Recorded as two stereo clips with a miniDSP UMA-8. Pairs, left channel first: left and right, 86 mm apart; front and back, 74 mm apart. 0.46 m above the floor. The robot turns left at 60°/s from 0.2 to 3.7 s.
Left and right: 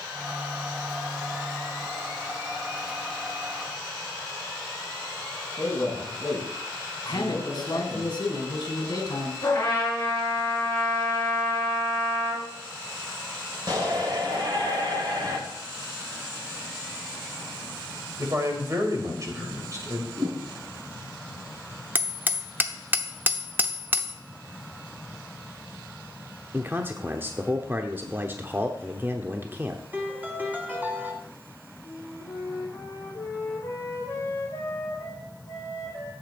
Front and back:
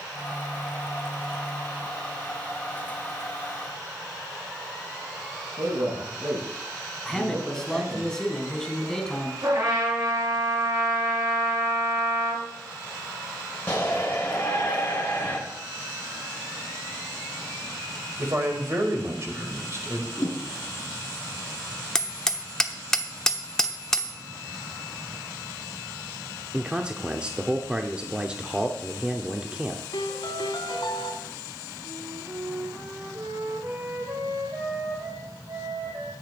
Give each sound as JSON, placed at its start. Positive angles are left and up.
{"t": 5.6, "sound": "a man speaking", "azimuth_deg": 160, "distance_m": 6.5}
{"t": 7.0, "sound": "a man speaking", "azimuth_deg": 85, "distance_m": 2.0}
{"t": 9.4, "sound": "a trumpet", "azimuth_deg": 150, "distance_m": 6.5}
{"t": 13.7, "sound": "a shout", "azimuth_deg": -65, "distance_m": 2.5}
{"t": 18.2, "sound": "a man speaking", "azimuth_deg": -135, "distance_m": 2.5}
{"t": 20.2, "sound": "a whoosh", "azimuth_deg": -55, "distance_m": 4.5}
{"t": 21.9, "sound": "hammering", "azimuth_deg": -75, "distance_m": 0.9}
{"t": 26.5, "sound": "a man speaking", "azimuth_deg": -120, "distance_m": 0.9}
{"t": 29.9, "sound": "a piano", "azimuth_deg": -20, "distance_m": 2.0}
{"t": 31.8, "sound": "a flute", "azimuth_deg": 145, "distance_m": 6.5}